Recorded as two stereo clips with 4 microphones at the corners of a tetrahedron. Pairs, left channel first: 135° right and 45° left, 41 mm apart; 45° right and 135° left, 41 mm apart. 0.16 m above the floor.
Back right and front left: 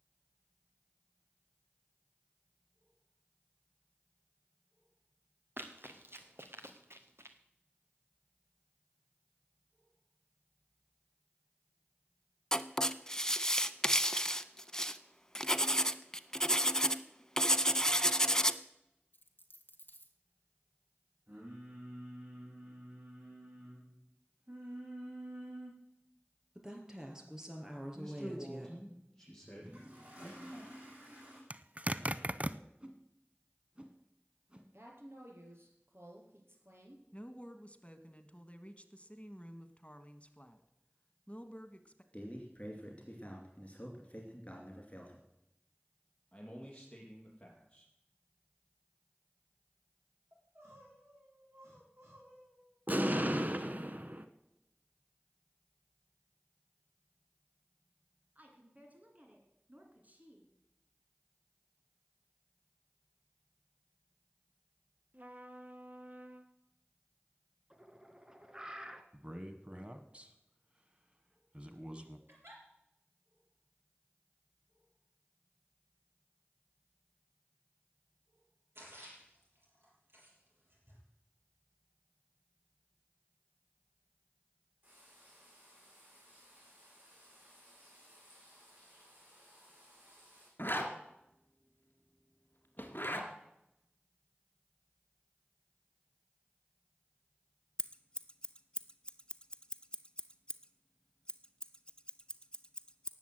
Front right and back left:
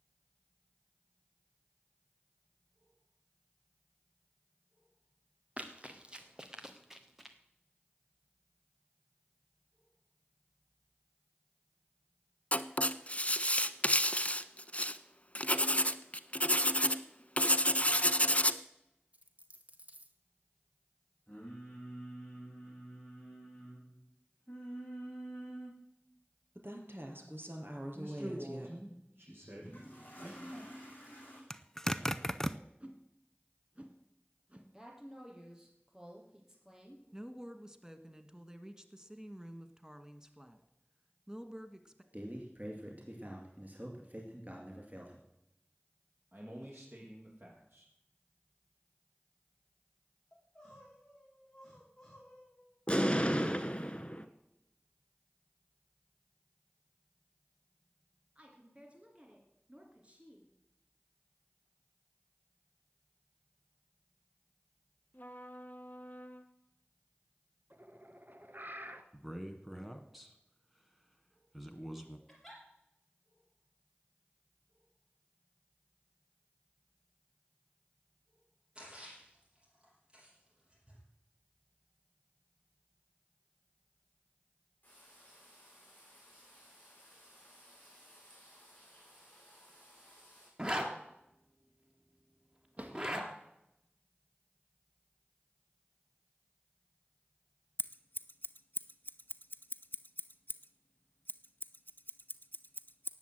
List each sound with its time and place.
5.6 s running footsteps: 75° left, 1.9 m; by 7.4 s 45° left, 1.6 m
12.5 s writing: 70° right, 0.6 m
19.1 s a dropped coin: 175° right, 1.3 m
21.3 s singing: 20° left, 9 m
26.6 s a woman speaking: 120° left, 3 m
27.9 s a man speaking: 145° left, 6.5 m
29.6 s a toilet flushing: straight ahead, 8 m
31.5 s a zipper: 25° left, 0.5 m
32.8 s a whoosh: 100° left, 1.6 m
34.7 s a woman speaking: 60° left, 4 m
37.1 s a woman speaking: 165° right, 1.2 m
42.1 s a man speaking: 175° left, 2.5 m
46.3 s a man speaking: 160° left, 4.5 m
50.3 s crying: 30° left, 9 m
52.9 s an explosion: 10° left, 1.0 m
58.4 s a woman speaking: 85° left, 2.5 m
65.1 s a trumpet: 5° right, 0.9 m
67.7 s a bird: 120° left, 1.1 m
69.1 s a man speaking: 55° left, 1.2 m
72.3 s a giggle: 35° left, 4 m
78.8 s a splash: 70° left, 6 m
84.8 s frying: 10° left, 10 m
90.6 s a zipper: 170° right, 2.0 m
92.8 s a drawer: 175° right, 1.5 m
97.8 s scissors: 70° right, 0.7 m